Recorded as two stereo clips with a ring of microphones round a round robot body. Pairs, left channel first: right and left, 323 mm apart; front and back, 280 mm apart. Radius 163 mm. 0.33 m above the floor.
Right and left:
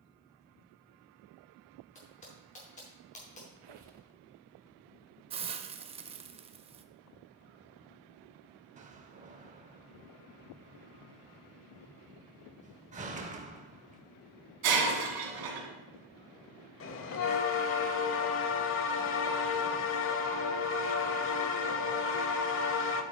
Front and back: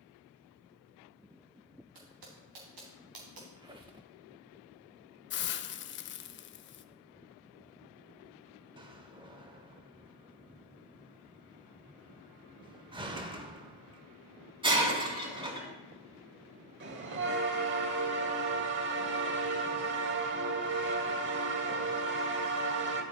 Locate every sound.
1.9 s footsteps: 160° right, 5 m
3.6 s a squeak: 105° left, 1.5 m
5.3 s a hiss: 25° left, 0.5 m
8.8 s a door slam: 130° left, 0.9 m
14.6 s breaking glass: 110° left, 2 m
16.8 s a bell: 135° right, 0.8 m